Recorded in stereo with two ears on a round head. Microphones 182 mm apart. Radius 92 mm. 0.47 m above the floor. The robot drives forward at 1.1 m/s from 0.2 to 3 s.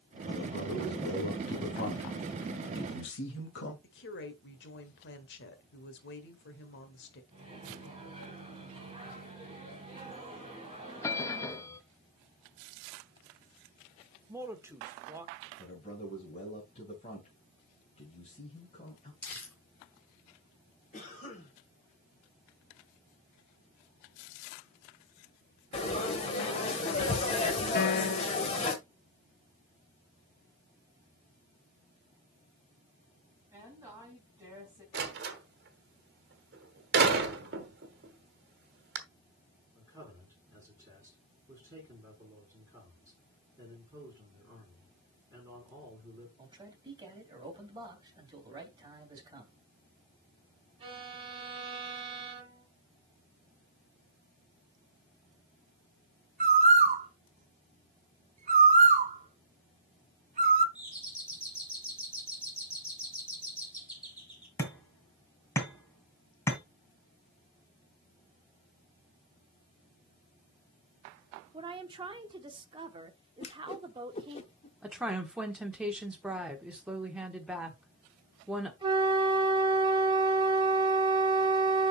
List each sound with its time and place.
0.3 s a man speaking: 30° left (ahead or behind), 4.5 m; by 3.7 s 60° left (ahead or behind), 2.5 m
3.8 s a woman speaking: 60° left (ahead or behind), 1.6 m
7.3 s a microwave: 30° right (ahead or behind), 4.5 m
11.0 s a bell: 15° left (ahead or behind), 0.6 m
14.3 s a man speaking: 15° right (ahead or behind), 1.1 m
15.6 s a man speaking: 30° left (ahead or behind), 2.5 m
19.2 s crumpling: 10° left (ahead or behind), 3 m
20.9 s a cough: 35° left (ahead or behind), 3 m
25.7 s frying: 30° left (ahead or behind), 1.8 m
27.8 s a piano: 45° left (ahead or behind), 0.6 m
33.5 s a woman speaking: 15° right (ahead or behind), 3.5 m
34.9 s a door slam: 50° right (ahead or behind), 1.3 m
39.8 s a man speaking: 15° right (ahead or behind), 5.5 m
46.4 s a man speaking: 20° right (ahead or behind), 2.5 m
50.8 s a violin: 30° right (ahead or behind), 3 m
56.4 s a bird: 35° right (ahead or behind), 0.8 m
60.8 s a doorbell: 5° right (ahead or behind), 5.5 m
64.6 s hammering: 15° left (ahead or behind), 2.5 m
71.5 s a woman speaking: 25° right (ahead or behind), 0.8 m
73.4 s a whoosh: 30° left (ahead or behind), 0.9 m
74.8 s a woman speaking: 5° right (ahead or behind), 1.3 m
78.8 s a flute: 25° right (ahead or behind), 1.0 m